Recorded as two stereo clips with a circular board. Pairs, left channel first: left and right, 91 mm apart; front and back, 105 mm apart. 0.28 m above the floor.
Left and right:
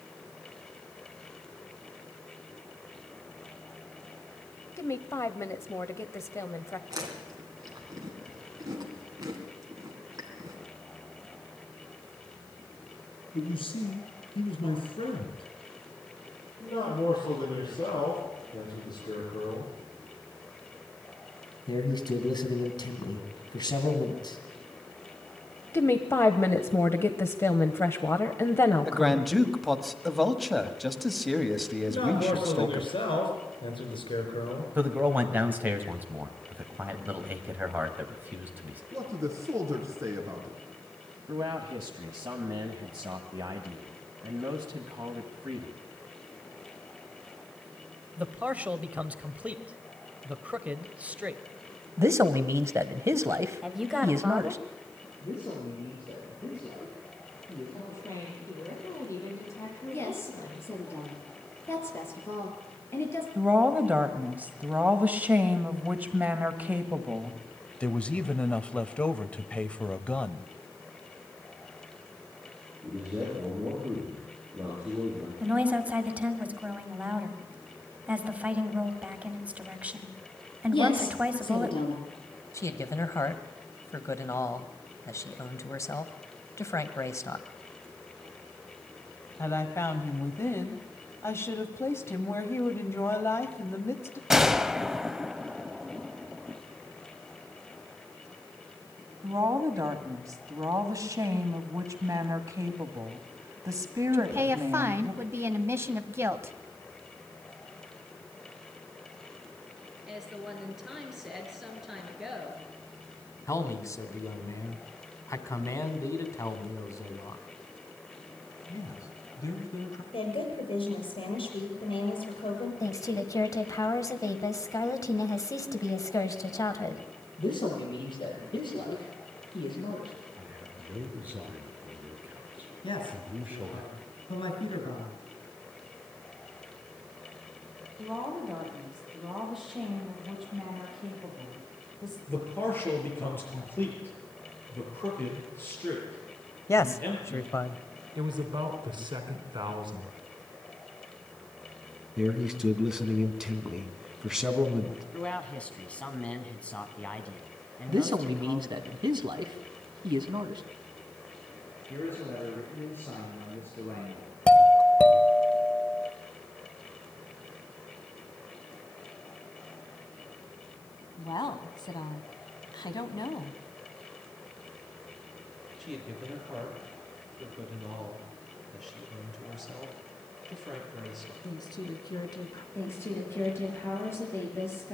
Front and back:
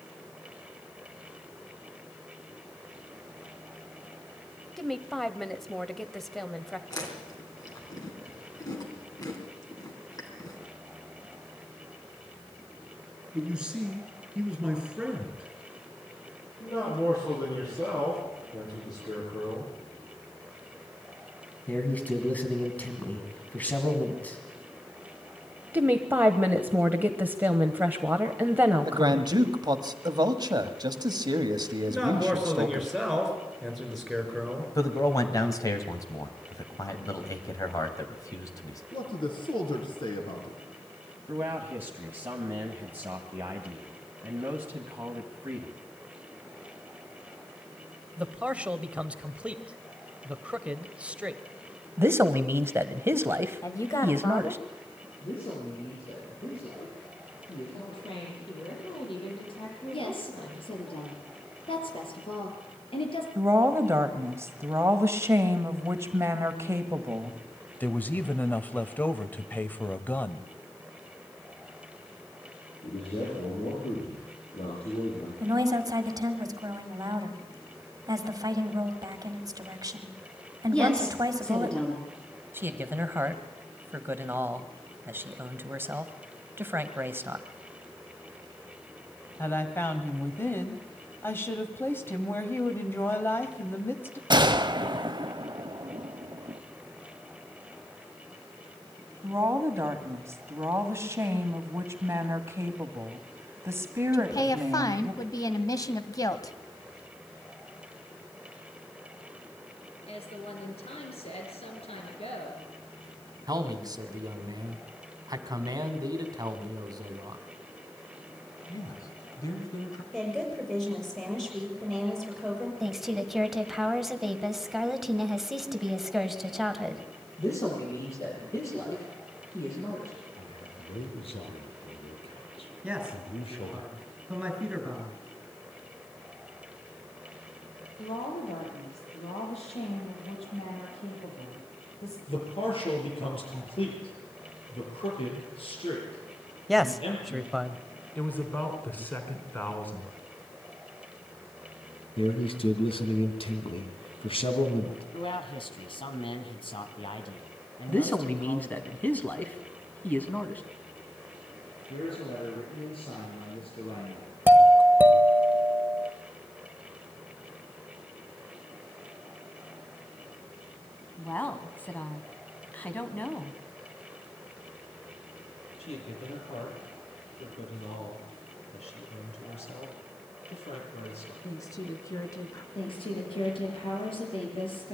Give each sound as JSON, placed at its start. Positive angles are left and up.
{"t": 4.8, "sound": "a woman speaking", "azimuth_deg": 85, "distance_m": 1.0}
{"t": 6.9, "sound": "chewing", "azimuth_deg": -50, "distance_m": 3.5}
{"t": 13.3, "sound": "a man speaking", "azimuth_deg": 95, "distance_m": 5.5}
{"t": 16.6, "sound": "a man speaking", "azimuth_deg": 50, "distance_m": 8.0}
{"t": 21.7, "sound": "a man speaking", "azimuth_deg": 70, "distance_m": 3.0}
{"t": 25.7, "sound": "a woman speaking", "azimuth_deg": 120, "distance_m": 1.1}
{"t": 28.9, "sound": "a man speaking", "azimuth_deg": 180, "distance_m": 1.4}
{"t": 31.9, "sound": "a man speaking", "azimuth_deg": 90, "distance_m": 5.0}
{"t": 34.8, "sound": "a man speaking", "azimuth_deg": -30, "distance_m": 1.9}
{"t": 38.9, "sound": "a man speaking", "azimuth_deg": -35, "distance_m": 4.0}
{"t": 41.3, "sound": "a man speaking", "azimuth_deg": -120, "distance_m": 1.9}
{"t": 48.2, "sound": "a man speaking", "azimuth_deg": -130, "distance_m": 1.0}
{"t": 52.0, "sound": "a man speaking", "azimuth_deg": -125, "distance_m": 1.1}
{"t": 53.6, "sound": "a woman speaking", "azimuth_deg": -10, "distance_m": 1.5}
{"t": 55.2, "sound": "a man speaking", "azimuth_deg": 30, "distance_m": 7.5}
{"t": 57.7, "sound": "a woman speaking", "azimuth_deg": 35, "distance_m": 8.5}
{"t": 59.9, "sound": "a woman speaking", "azimuth_deg": 30, "distance_m": 4.5}
{"t": 63.4, "sound": "a woman speaking", "azimuth_deg": -145, "distance_m": 1.7}
{"t": 67.8, "sound": "a man speaking", "azimuth_deg": 40, "distance_m": 0.9}
{"t": 72.8, "sound": "a man speaking", "azimuth_deg": -20, "distance_m": 9.5}
{"t": 75.4, "sound": "a woman speaking", "azimuth_deg": -155, "distance_m": 1.9}
{"t": 80.7, "sound": "a woman speaking", "azimuth_deg": 80, "distance_m": 4.0}
{"t": 82.5, "sound": "a man speaking", "azimuth_deg": 125, "distance_m": 1.3}
{"t": 89.4, "sound": "a woman speaking", "azimuth_deg": 55, "distance_m": 1.9}
{"t": 94.3, "sound": "a gunshot", "azimuth_deg": -170, "distance_m": 0.6}
{"t": 99.2, "sound": "a woman speaking", "azimuth_deg": -125, "distance_m": 2.0}
{"t": 104.1, "sound": "a woman speaking", "azimuth_deg": -40, "distance_m": 1.3}
{"t": 110.1, "sound": "a woman speaking", "azimuth_deg": -5, "distance_m": 4.5}
{"t": 113.5, "sound": "a man speaking", "azimuth_deg": 135, "distance_m": 1.8}
{"t": 118.7, "sound": "a man speaking", "azimuth_deg": 50, "distance_m": 2.5}
{"t": 120.1, "sound": "a woman speaking", "azimuth_deg": 85, "distance_m": 6.0}
{"t": 122.8, "sound": "a woman speaking", "azimuth_deg": 95, "distance_m": 1.6}
{"t": 127.4, "sound": "a man speaking", "azimuth_deg": 60, "distance_m": 8.5}
{"t": 130.4, "sound": "a man speaking", "azimuth_deg": -20, "distance_m": 4.5}
{"t": 132.8, "sound": "a man speaking", "azimuth_deg": 100, "distance_m": 4.5}
{"t": 138.0, "sound": "a woman speaking", "azimuth_deg": -5, "distance_m": 7.5}
{"t": 142.3, "sound": "a man speaking", "azimuth_deg": 25, "distance_m": 6.0}
{"t": 146.7, "sound": "a man speaking", "azimuth_deg": 90, "distance_m": 1.0}
{"t": 148.2, "sound": "a man speaking", "azimuth_deg": -70, "distance_m": 3.5}
{"t": 152.2, "sound": "a man speaking", "azimuth_deg": -5, "distance_m": 2.5}
{"t": 155.1, "sound": "a man speaking", "azimuth_deg": 15, "distance_m": 2.0}
{"t": 157.9, "sound": "a man speaking", "azimuth_deg": -70, "distance_m": 1.9}
{"t": 161.9, "sound": "a man speaking", "azimuth_deg": 25, "distance_m": 6.0}
{"t": 164.5, "sound": "a doorbell", "azimuth_deg": 145, "distance_m": 1.5}
{"t": 171.2, "sound": "a woman speaking", "azimuth_deg": 70, "distance_m": 1.8}
{"t": 175.8, "sound": "a man speaking", "azimuth_deg": -5, "distance_m": 6.0}
{"t": 181.4, "sound": "a woman speaking", "azimuth_deg": 55, "distance_m": 2.5}
{"t": 182.8, "sound": "a woman speaking", "azimuth_deg": 30, "distance_m": 7.0}